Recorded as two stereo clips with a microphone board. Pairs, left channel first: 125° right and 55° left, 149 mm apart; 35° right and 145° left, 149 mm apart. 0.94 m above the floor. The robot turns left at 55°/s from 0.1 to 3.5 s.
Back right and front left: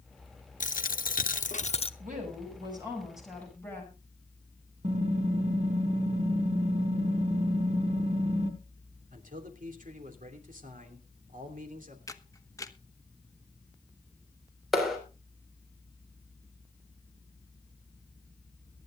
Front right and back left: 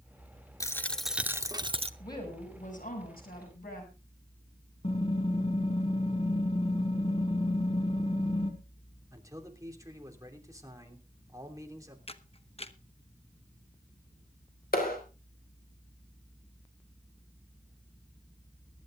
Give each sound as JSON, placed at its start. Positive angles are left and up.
{"t": 0.6, "sound": "a dropped coin", "azimuth_deg": -100, "distance_m": 0.8}
{"t": 2.0, "sound": "a woman speaking", "azimuth_deg": 35, "distance_m": 6.0}
{"t": 4.8, "sound": "typing on a keyboard", "azimuth_deg": 15, "distance_m": 3.0}
{"t": 9.1, "sound": "a man speaking", "azimuth_deg": 80, "distance_m": 3.0}
{"t": 12.1, "sound": "a camera shutter", "azimuth_deg": -65, "distance_m": 0.9}
{"t": 14.7, "sound": "a clap", "azimuth_deg": -30, "distance_m": 4.5}